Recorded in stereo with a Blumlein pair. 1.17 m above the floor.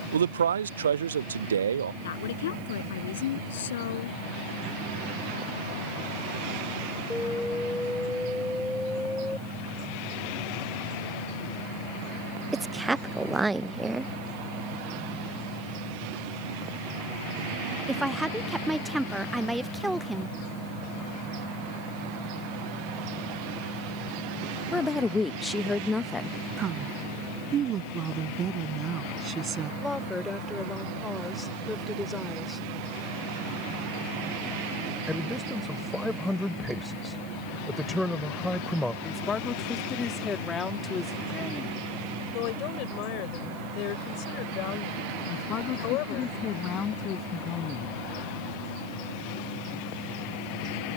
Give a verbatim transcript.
Will the prized treasures of today... That would account for it, my reason, so... It's capital lying here. If I hadn't kept my temper, I might have killed him. For about a week, she heard nothing. Come, you look rather better now, she said. Lawford, after a long pause, lifted his eyes. At a distance of five hundred paces, at the turn of a high promontory. And Sparkle twisted his head round to his companion. Though I don't admire them, they are considered valuable. And Sparkle twisted his head round to his companion.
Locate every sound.
0.1 s a man speaking: 65° right
2.0 s a woman speaking: 60° left
7.1 s an alarm: 5° left
12.5 s a woman speaking: 10° right
17.9 s a woman speaking: 5° right
24.7 s a woman speaking: 10° left
26.6 s a woman speaking: 25° right
29.8 s a woman speaking: 10° left
35.1 s a man speaking: 5° left
39.0 s a man speaking: 20° left
42.3 s a woman speaking: 40° left
45.3 s a man speaking: 30° left